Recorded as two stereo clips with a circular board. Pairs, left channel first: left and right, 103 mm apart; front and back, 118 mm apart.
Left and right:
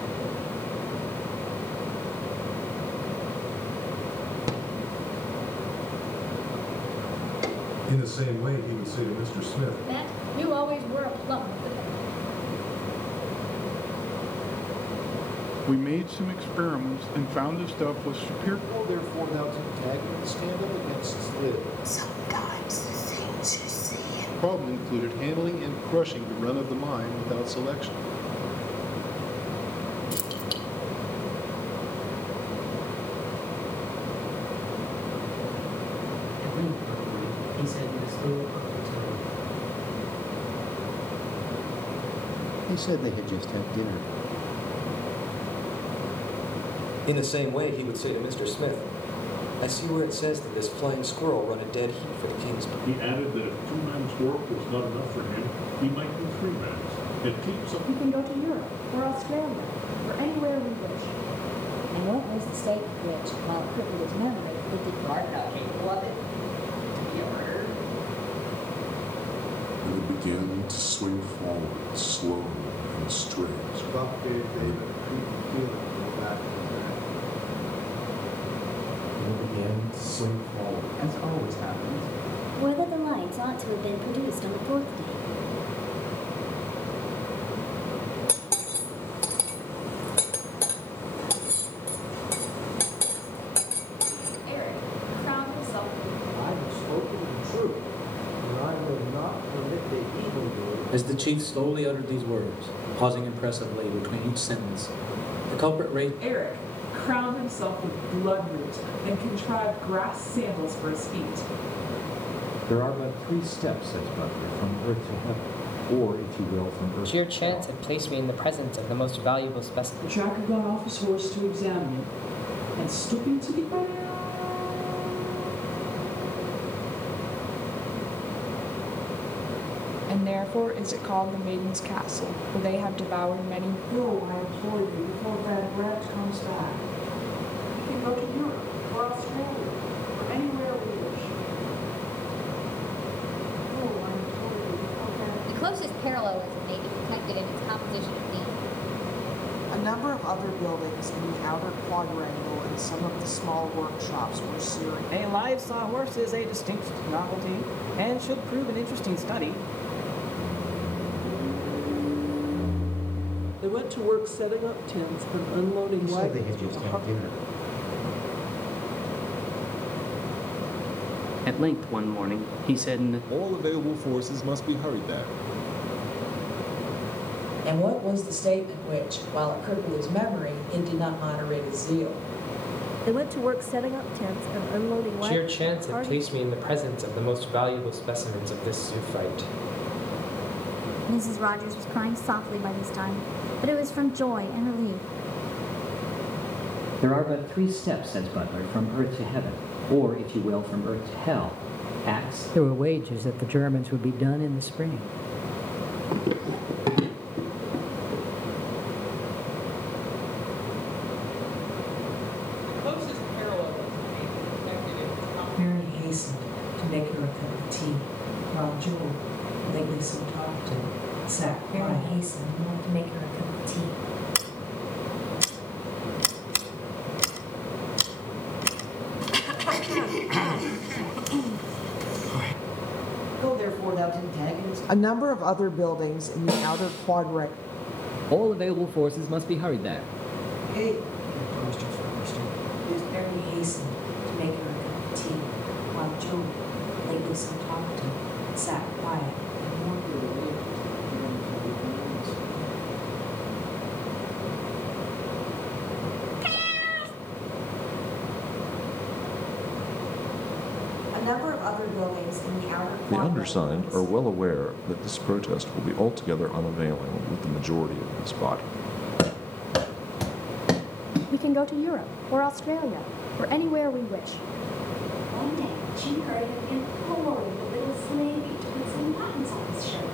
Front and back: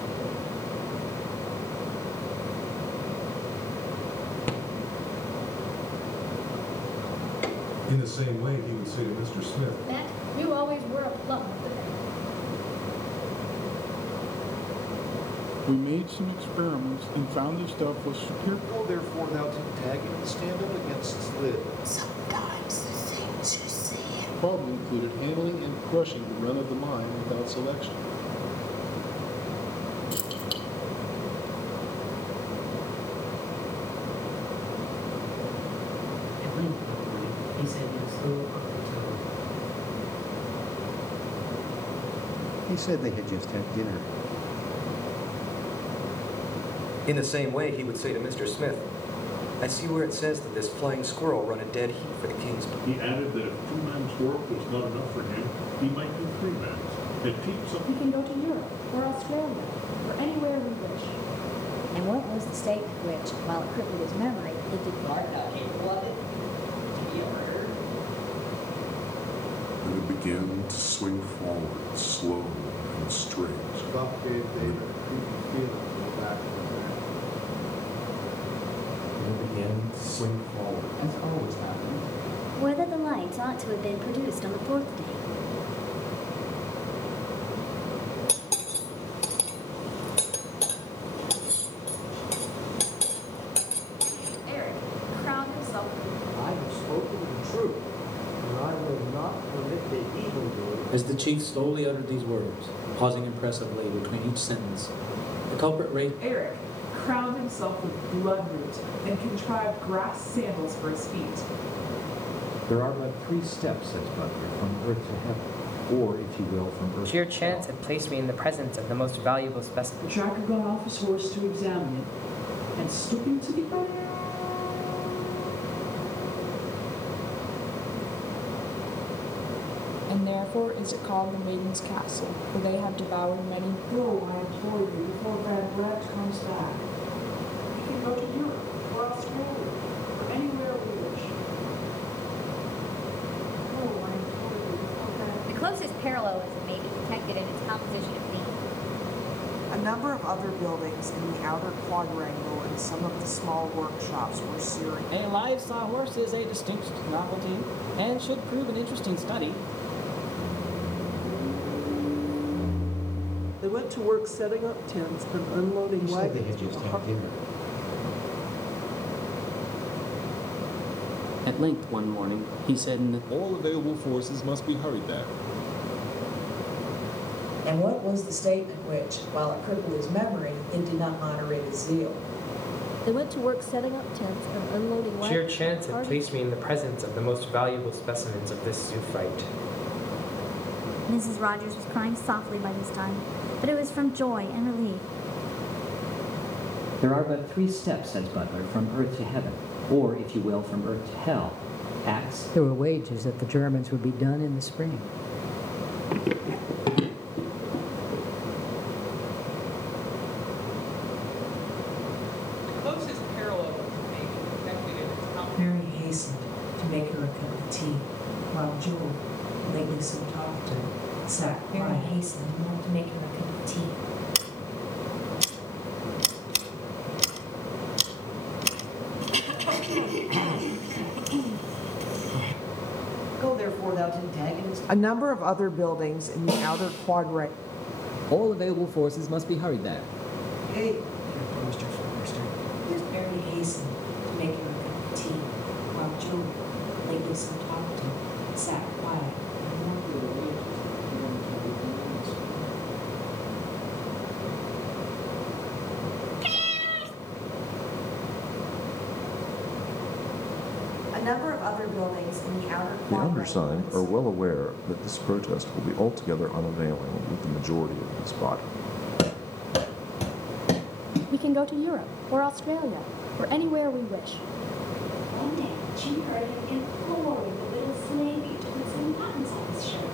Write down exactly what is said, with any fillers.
In the same way, he would say to Mister Smith, Matt, you always were a plumber. We made some experiments and found the stuff was superior. Therefore, now keep tagging the standard against its lid. Sometimes the things you see. The problem included handling and crushing the run of the mine without selection. He said he was full of He said they had just had dinner. In the same way, he would say to Mister Smith, I see where it says that this flying squirrel run a dead heat for the king's... He added that if two-man's work was not enough for him, he might do three man's. And keep some... We can go to Europe, or Australia, or anywhere we wish. And what was the state which, while it crippled his memory, would be part of him? What? It would begin to swing forward, slow and straight. Stop gave David a creepy feeling in the back of his head. It would begin to swing forward, as always happens. Whether the lights ought to have been produced on the fourth day. Eric, crown yourself. I have spoken the truth. As the chief slowly uttered these words, pausing impressively between each sentence, the culprit raised... Eric crowned himself with bloodroot and contrived grass sandals for his feet. There are but three steps, says Butler, from earth to heaven, or, if you will, from earth Sheer to chance had placed me in the presence of the most valuable specimen. The tracker got off his horse to examine it, and stooping to the ground. And therefore is it called the Maiden's Castle, for they have devoured many. No, I implore you, before Bad Brett comes back. We can go to Europe, or Australia, or anywhere we wish. No, I implore you, before Bad Brett. The closest parallelism may be detected in its composition of theme. A number of other buildings in the outer quadrangle and some of the small workshops were Syrian. A live sawhorse is a distinct novelty, and should prove an interesting study. They went to work setting up tents and unloading wagons. Said they had just had dinner. At length, one morning, he said in the... All available forces must be hurried there. And what was the statement which, while it crippled his memory, it did not moderate his zeal? They went to work setting up tents and unloading wagons. Sheer chance had placed me in the presence of the most valuable specimens of this zoophyte. Missus Rogers was crying softly by this time, but it was from joy and relief. There are but three steps, says Butler, from earth to heaven, or, if you will, from earth to hell. Acts. There were wagers that the Germans would be done in the spring. Mary hastened to make her a cup of tea, while Joel, making some talk to her, sat Mary hastened to make her a cup of tea. Go therefore, thou antagonist. A number of other buildings in the outer quadrangle. All available forces must be hurried there. Hey, Mister Forrester, Mary hastened to make her a cup of tea, while Joel, making some talk to her, sat quiet. A number of other buildings in the outer The undersigned are well aware that this protest will be altogether unavailing with the majority of this body. We can go to Europe, or Australia, or anywhere we wish. One day, she heard him imploring the little slavey to put some buttons on his shirt.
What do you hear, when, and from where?
4.5 s a rattle: 65° right, 1.2 m
7.9 s a man speaking: 130° right, 6.5 m
9.9 s a woman speaking: 125° right, 3 m
15.7 s a man speaking: 170° right, 0.7 m
18.7 s a man speaking: 85° right, 2.5 m
21.9 s whispering: 135° left, 1.2 m
24.4 s a man speaking: straight ahead, 1.5 m
30.1 s keys jangling: 45° left, 1.4 m
36.4 s a man speaking: 100° right, 8.5 m
42.7 s a man speaking: 60° left, 1.1 m
47.1 s a man speaking: 70° left, 2.0 m
52.9 s a man speaking: 100° right, 7.5 m
57.9 s a woman speaking: 45° right, 1.7 m
61.9 s a woman speaking: 90° right, 0.9 m
65.0 s a man speaking: 30° right, 6 m
69.8 s a man speaking: 70° right, 1.6 m
73.7 s a man speaking: 130° right, 2 m
79.2 s a man speaking: 70° right, 2 m
81.0 s a man speaking: 25° right, 5 m
82.6 s a woman speaking: 95° right, 1.9 m
88.3 s cutlery clinking: 25° left, 1.3 m
94.5 s a woman speaking: 55° left, 2.5 m
96.3 s a man speaking: 90° right, 2 m
100.9 s a man speaking: 130° right, 1.9 m
106.2 s a woman speaking: 85° right, 8 m
112.7 s a man speaking: 45° left, 1.2 m
117.0 s a man speaking: 110° left, 1.1 m
120.0 s a woman speaking: 105° right, 7.5 m
123.7 s a piano: 60° right, 4 m
130.1 s a woman speaking: 15° right, 1.1 m
133.9 s a woman speaking: 125° right, 5 m
137.8 s a woman speaking: 20° right, 6.5 m
143.7 s a woman speaking: 80° right, 6 m
145.5 s a woman speaking: 115° right, 1.3 m
149.7 s a woman speaking: 120° left, 1.4 m
155.1 s a man speaking: 140° right, 1.2 m
160.4 s a microwave: 65° right, 6.5 m
163.6 s a woman speaking: 115° right, 1.3 m
166.0 s a man speaking: 25° right, 3.5 m
171.5 s a man speaking: 165° right, 0.9 m
173.3 s a man speaking: 45° right, 0.6 m
177.7 s a woman speaking: 115° right, 3.5 m
183.1 s a woman speaking: 30° right, 0.7 m
185.2 s a man speaking: 70° right, 2 m
191.1 s a woman speaking: 125° right, 0.8 m
197.0 s a man speaking: 120° right, 1.3 m
202.6 s a man speaking: 40° right, 0.5 m
206.1 s running footsteps: 105° right, 1.1 m; by 208.2 s 20° right, 3.5 m
212.7 s a woman speaking: 85° right, 3 m
215.6 s a woman speaking: 70° right, 7.5 m
221.7 s a woman speaking: 20° right, 3 m
224.3 s scissors: 155° right, 1.2 m
229.2 s throat clearing: 175° right, 1.2 m
233.4 s a man speaking: 85° right, 4.5 m
234.9 s a woman speaking: 70° left, 0.6 m
236.5 s a snare drum: 20° right, 4 m
238.3 s a man speaking: 30° right, 0.5 m
240.7 s a man speaking: 90° right, 5.5 m
243.1 s a woman speaking: 25° right, 5.5 m
250.1 s a man speaking: 135° right, 7 m
256.4 s a cat meowing: 155° right, 0.9 m
261.1 s a woman speaking: 75° right, 4.5 m
263.1 s a man speaking: 5° left, 0.6 m
269.2 s running footsteps: 20° left, 1.6 m; by 271.2 s 15° right, 2 m
271.3 s a woman speaking: 135° left, 0.8 m
275.3 s a woman speaking: 25° right, 6.5 m